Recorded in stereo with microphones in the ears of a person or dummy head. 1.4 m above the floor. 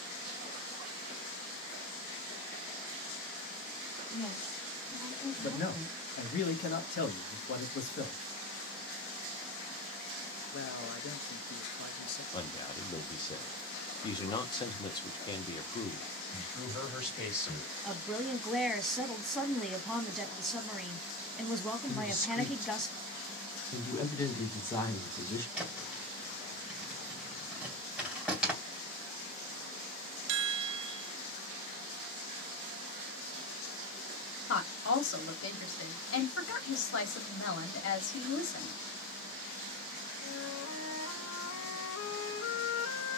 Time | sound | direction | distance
4.1 | a woman speaking | 5° right (ahead or behind) | 2.0 m
5.4 | a man speaking | 65° left (ahead or behind) | 1.9 m
10.5 | a man speaking | 85° left | 1.4 m
12.3 | a man speaking | 30° left (ahead or behind) | 1.0 m
16.3 | a man speaking | 10° left (ahead or behind) | 1.6 m
17.8 | a woman speaking | centre (ahead or behind) | 1.5 m
21.9 | a man speaking | 20° left (ahead or behind) | 2.0 m
25.6 | a thud | centre (ahead or behind) | 2.5 m
30.3 | a chime | 70° right (ahead or behind) | 0.6 m
34.5 | a woman speaking | 85° left | 2.0 m
40.2 | a flute | 85° left | 1.3 m